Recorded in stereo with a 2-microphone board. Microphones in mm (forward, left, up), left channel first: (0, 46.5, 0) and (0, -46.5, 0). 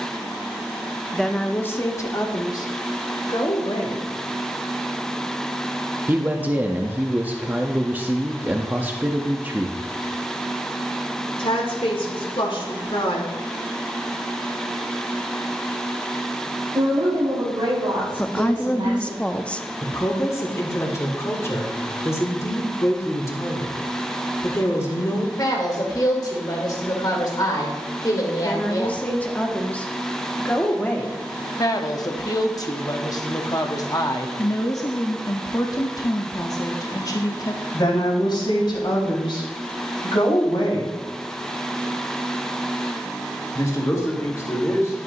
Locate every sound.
1.1 s a woman speaking: centre (ahead or behind), 0.7 m; by 4.1 s 50° left (ahead or behind), 2.5 m
6.1 s a man speaking: 20° right (ahead or behind), 0.7 m
11.4 s a woman speaking: 65° left (ahead or behind), 1.7 m
16.7 s a woman speaking: 60° right (ahead or behind), 4.5 m
18.2 s a woman speaking: 15° left (ahead or behind), 0.5 m
19.8 s a woman speaking: 30° left (ahead or behind), 1.7 m
25.4 s a woman speaking: 45° left (ahead or behind), 2.5 m
28.4 s a woman speaking: 15° left (ahead or behind), 1.5 m
31.6 s a woman speaking: 40° left (ahead or behind), 0.9 m
34.4 s a woman speaking: 40° left (ahead or behind), 0.8 m
37.7 s a woman speaking: 55° left (ahead or behind), 4 m
43.5 s a man speaking: 35° left (ahead or behind), 2.5 m